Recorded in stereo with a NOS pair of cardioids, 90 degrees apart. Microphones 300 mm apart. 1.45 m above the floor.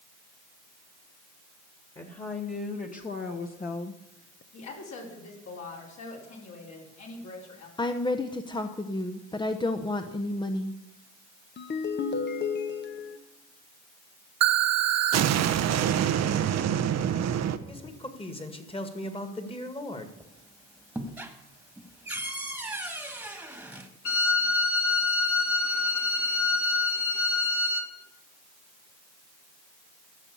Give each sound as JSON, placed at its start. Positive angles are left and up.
{"t": 1.9, "sound": "a woman speaking", "azimuth_deg": 25, "distance_m": 2.0}
{"t": 4.5, "sound": "a woman speaking", "azimuth_deg": 60, "distance_m": 4.5}
{"t": 7.8, "sound": "a woman speaking", "azimuth_deg": 15, "distance_m": 0.8}
{"t": 11.6, "sound": "a ringtone", "azimuth_deg": 40, "distance_m": 1.0}
{"t": 14.4, "sound": "an explosion", "azimuth_deg": -60, "distance_m": 0.8}
{"t": 17.7, "sound": "a man speaking", "azimuth_deg": 20, "distance_m": 1.9}
{"t": 20.2, "sound": "a squeak", "azimuth_deg": -5, "distance_m": 1.7}
{"t": 24.1, "sound": "a violin", "azimuth_deg": 50, "distance_m": 2.0}